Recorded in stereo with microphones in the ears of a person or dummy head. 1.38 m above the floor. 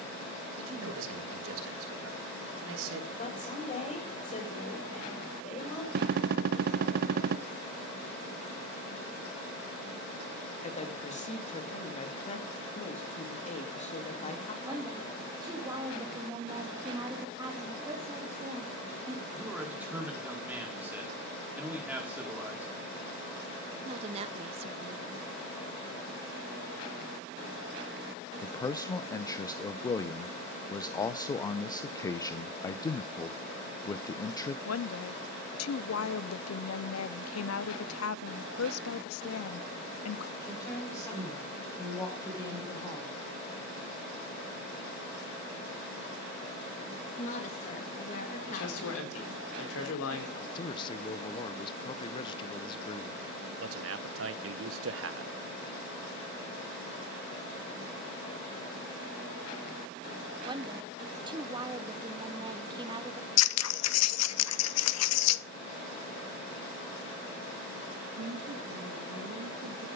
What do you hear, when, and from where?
0.6 s a man speaking: 75° right (ahead or behind), 3.5 m
3.2 s a woman speaking: 35° left (ahead or behind), 5.5 m
6.0 s a gunshot: 50° right (ahead or behind), 0.6 m
10.6 s a woman speaking: 35° left (ahead or behind), 2 m
14.6 s a woman speaking: 25° right (ahead or behind), 2.5 m
19.3 s a man speaking: 10° right (ahead or behind), 4 m
23.9 s a woman speaking: 35° right (ahead or behind), 0.8 m
28.4 s a man speaking: 15° left (ahead or behind), 0.5 m
34.6 s a woman speaking: 70° left (ahead or behind), 0.7 m
40.4 s a woman speaking: 15° left (ahead or behind), 6 m
47.2 s a woman speaking: 45° left (ahead or behind), 2.5 m
48.5 s a man speaking: 80° left, 3.5 m
50.4 s a man speaking: 30° left (ahead or behind), 0.8 m
53.6 s a man speaking: 70° right (ahead or behind), 1.0 m
60.4 s a woman speaking: 25° right (ahead or behind), 1.0 m
63.4 s scissors: 80° left, 0.6 m
68.2 s a woman speaking: 70° right (ahead or behind), 2.5 m